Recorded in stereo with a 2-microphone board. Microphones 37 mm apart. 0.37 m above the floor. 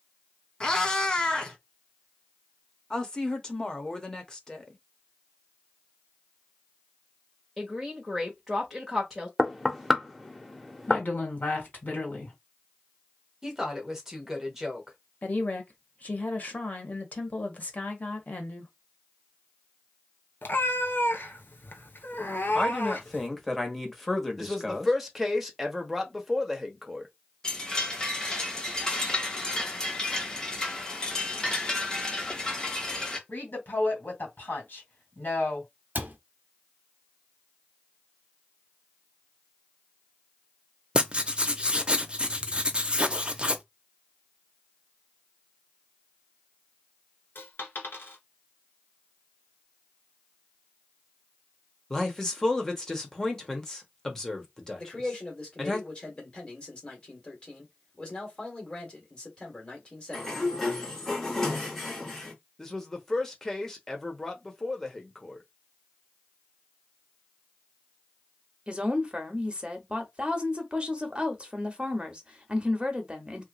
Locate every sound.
0.6 s a cat meowing: 25° left (ahead or behind), 1.5 m
2.9 s a woman speaking: 20° left (ahead or behind), 0.8 m
7.6 s a woman speaking: 5° left (ahead or behind), 1.1 m
9.4 s knocking: 5° left (ahead or behind), 0.7 m
10.9 s a woman speaking: 55° left (ahead or behind), 2 m
13.4 s a woman speaking: 10° right (ahead or behind), 1.2 m
15.2 s a woman speaking: 45° left (ahead or behind), 1.1 m
20.4 s a cat meowing: 75° left (ahead or behind), 0.8 m
22.6 s a man speaking: 5° left (ahead or behind), 1.2 m
24.4 s a man speaking: 5° right (ahead or behind), 0.9 m
27.4 s a chime: 20° left (ahead or behind), 1.1 m
33.3 s a woman speaking: 60° left (ahead or behind), 2.5 m
36.0 s a cupboard door: 55° right (ahead or behind), 0.9 m
41.0 s writing: 30° right (ahead or behind), 0.5 m
47.4 s a dropped coin: 75° left (ahead or behind), 1.5 m
51.9 s a man speaking: 15° left (ahead or behind), 0.9 m
54.8 s a man speaking: 30° left (ahead or behind), 1.7 m
60.1 s a sliding door: 15° left (ahead or behind), 1.3 m
62.6 s a man speaking: 10° left (ahead or behind), 0.9 m
68.7 s a woman speaking: 30° right (ahead or behind), 1.0 m